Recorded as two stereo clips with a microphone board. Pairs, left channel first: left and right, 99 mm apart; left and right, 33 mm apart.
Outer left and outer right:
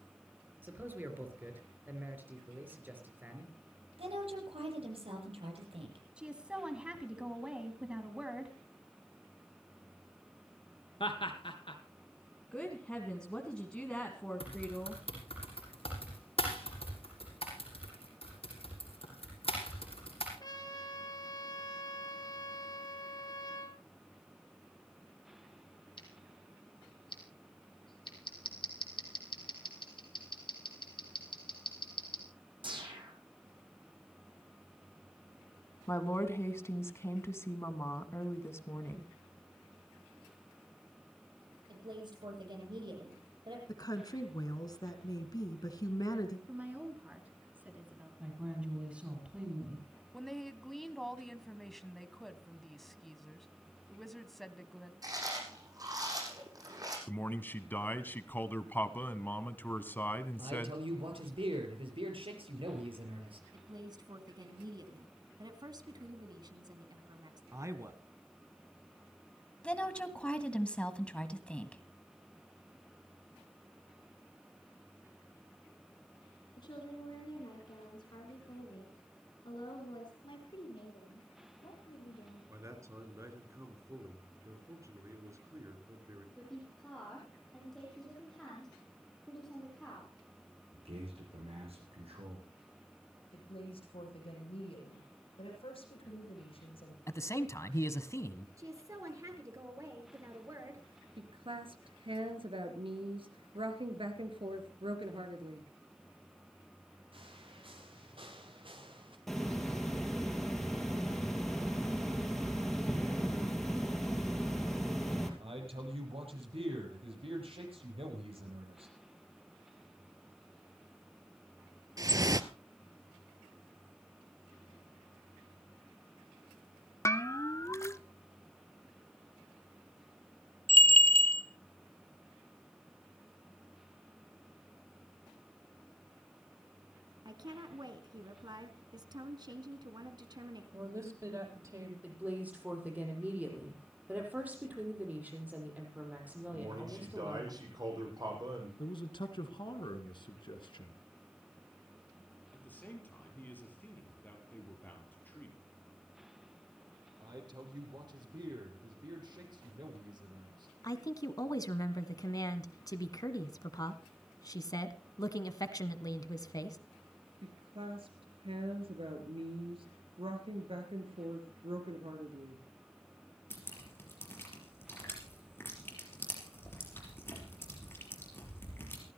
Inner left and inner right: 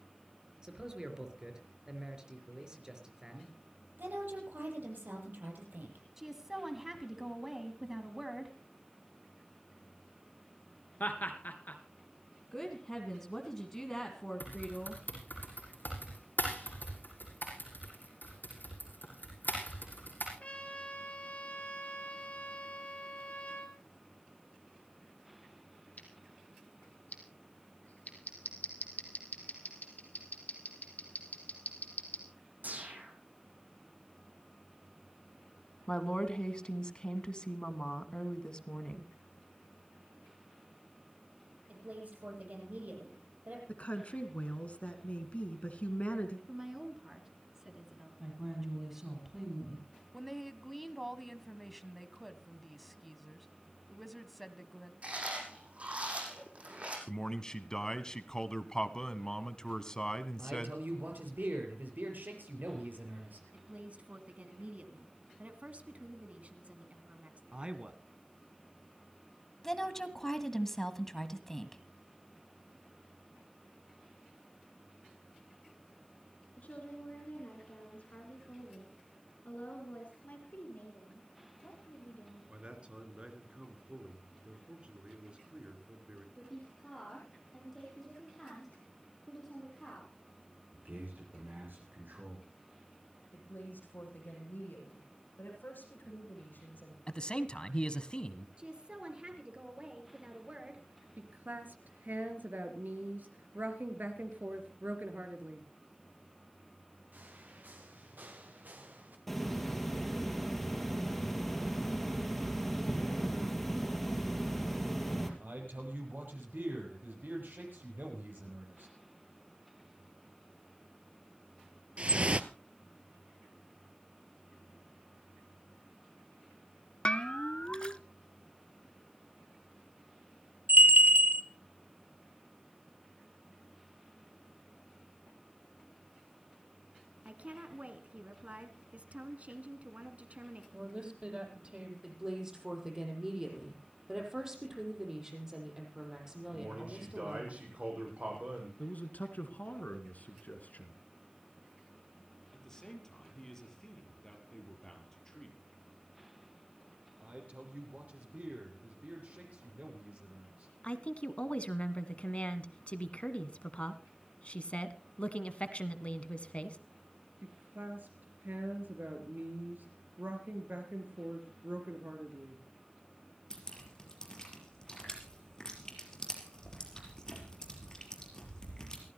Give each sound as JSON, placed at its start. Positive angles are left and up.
{"t": 0.6, "sound": "a man speaking", "side_deg": -20, "distance_m": 4.0}
{"t": 4.0, "sound": "a woman speaking", "side_deg": -80, "distance_m": 7.5}
{"t": 6.2, "sound": "a woman speaking", "side_deg": -10, "distance_m": 1.8}
{"t": 11.0, "sound": "laughter", "side_deg": 60, "distance_m": 2.5}
{"t": 12.5, "sound": "a woman speaking", "side_deg": 10, "distance_m": 1.9}
{"t": 14.4, "sound": "typing on a keyboard", "side_deg": 80, "distance_m": 6.5}
{"t": 20.4, "sound": "a trumpet", "side_deg": 45, "distance_m": 3.0}
{"t": 26.0, "sound": "scissors", "side_deg": 55, "distance_m": 3.0}
{"t": 32.6, "sound": "a whoosh", "side_deg": -60, "distance_m": 4.5}
{"t": 35.9, "sound": "a woman speaking", "side_deg": 25, "distance_m": 1.9}
{"t": 41.7, "sound": "a woman speaking", "side_deg": -50, "distance_m": 8.0}
{"t": 43.7, "sound": "a woman speaking", "side_deg": 40, "distance_m": 1.9}
{"t": 46.5, "sound": "a woman speaking", "side_deg": -15, "distance_m": 3.0}
{"t": 48.2, "sound": "a woman speaking", "side_deg": -15, "distance_m": 5.5}
{"t": 50.1, "sound": "a woman speaking", "side_deg": 0, "distance_m": 1.2}
{"t": 55.0, "sound": "chewing", "side_deg": -40, "distance_m": 7.0}
{"t": 57.1, "sound": "a man speaking", "side_deg": 20, "distance_m": 1.2}
{"t": 60.4, "sound": "a man speaking", "side_deg": -70, "distance_m": 5.5}
{"t": 63.5, "sound": "a woman speaking", "side_deg": -45, "distance_m": 2.0}
{"t": 67.5, "sound": "a man speaking", "side_deg": -30, "distance_m": 1.5}
{"t": 69.6, "sound": "a woman speaking", "side_deg": 10, "distance_m": 1.6}
{"t": 76.6, "sound": "a woman speaking", "side_deg": 50, "distance_m": 3.0}
{"t": 80.2, "sound": "a woman speaking", "side_deg": 60, "distance_m": 5.0}
{"t": 82.5, "sound": "a man speaking", "side_deg": -30, "distance_m": 3.5}
{"t": 86.4, "sound": "a woman speaking", "side_deg": 5, "distance_m": 6.5}
{"t": 90.7, "sound": "a man speaking", "side_deg": -85, "distance_m": 8.0}
{"t": 93.3, "sound": "a woman speaking", "side_deg": 70, "distance_m": 9.5}
{"t": 97.1, "sound": "a man speaking", "side_deg": 30, "distance_m": 1.3}
{"t": 98.6, "sound": "a woman speaking", "side_deg": -35, "distance_m": 4.5}
{"t": 101.2, "sound": "a woman speaking", "side_deg": -65, "distance_m": 3.5}
{"t": 107.1, "sound": "footsteps", "side_deg": -65, "distance_m": 6.0}
{"t": 109.3, "sound": "a hiss", "side_deg": 0, "distance_m": 3.5}
{"t": 115.4, "sound": "a man speaking", "side_deg": -75, "distance_m": 7.0}
{"t": 122.0, "sound": "dripping", "side_deg": -40, "distance_m": 0.9}
{"t": 127.0, "sound": "a bell", "side_deg": 30, "distance_m": 0.6}
{"t": 130.7, "sound": "a bell", "side_deg": -75, "distance_m": 1.3}
{"t": 137.2, "sound": "a woman speaking", "side_deg": -45, "distance_m": 1.6}
{"t": 140.7, "sound": "a woman speaking", "side_deg": -35, "distance_m": 7.5}
{"t": 142.0, "sound": "a woman speaking", "side_deg": -15, "distance_m": 6.5}
{"t": 146.5, "sound": "a man speaking", "side_deg": -40, "distance_m": 7.5}
{"t": 148.8, "sound": "a man speaking", "side_deg": 55, "distance_m": 2.0}
{"t": 152.5, "sound": "a man speaking", "side_deg": 20, "distance_m": 4.5}
{"t": 157.2, "sound": "a man speaking", "side_deg": -50, "distance_m": 7.0}
{"t": 160.8, "sound": "a woman speaking", "side_deg": 40, "distance_m": 1.5}
{"t": 167.4, "sound": "a woman speaking", "side_deg": -70, "distance_m": 3.5}
{"t": 173.5, "sound": "dripping", "side_deg": 25, "distance_m": 4.5}